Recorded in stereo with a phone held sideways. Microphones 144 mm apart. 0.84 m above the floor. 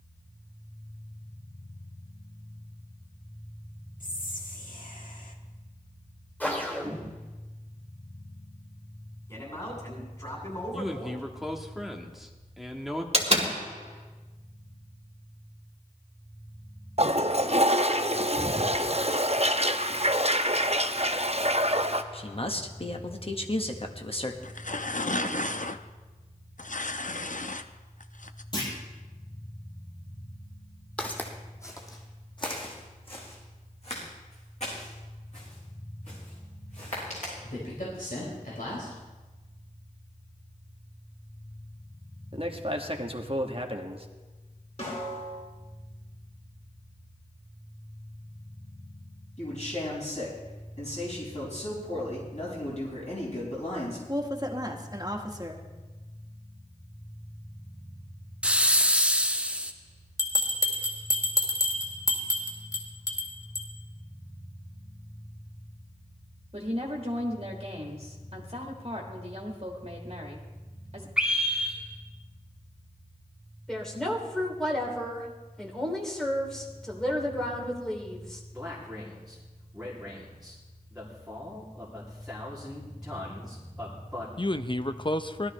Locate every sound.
4.0 s whispering: 70° left (ahead or behind), 2 m
6.4 s a whoosh: 10° left (ahead or behind), 2 m
9.3 s a man speaking: 25° left (ahead or behind), 8 m
10.7 s a man speaking: centre (ahead or behind), 1.4 m
13.1 s a door slam: 45° right (ahead or behind), 2 m
17.0 s a toilet flushing: 45° right (ahead or behind), 0.5 m
22.1 s a man speaking: 40° left (ahead or behind), 1.1 m
24.4 s tearing paper: 65° left (ahead or behind), 0.5 m
28.5 s a clunk: 30° left (ahead or behind), 5.5 m
31.0 s footsteps: 5° left (ahead or behind), 2 m; by 37.3 s 60° left (ahead or behind), 7 m
37.4 s a man speaking: 75° left (ahead or behind), 4 m
42.3 s a man speaking: 40° right (ahead or behind), 1.2 m
44.8 s a snare drum: 50° left (ahead or behind), 7 m
49.4 s a man speaking: 55° left (ahead or behind), 5.5 m
54.1 s a woman speaking: 25° right (ahead or behind), 1.4 m
58.4 s a hiss: 10° right (ahead or behind), 0.6 m
60.2 s a bell: 25° left (ahead or behind), 2.0 m
66.5 s a woman speaking: 45° right (ahead or behind), 1.5 m
71.2 s a scream: 5° right (ahead or behind), 2.0 m
73.7 s a woman speaking: 5° left (ahead or behind), 3 m
78.5 s a man speaking: 5° right (ahead or behind), 2.5 m
84.4 s a man speaking: 35° left (ahead or behind), 0.5 m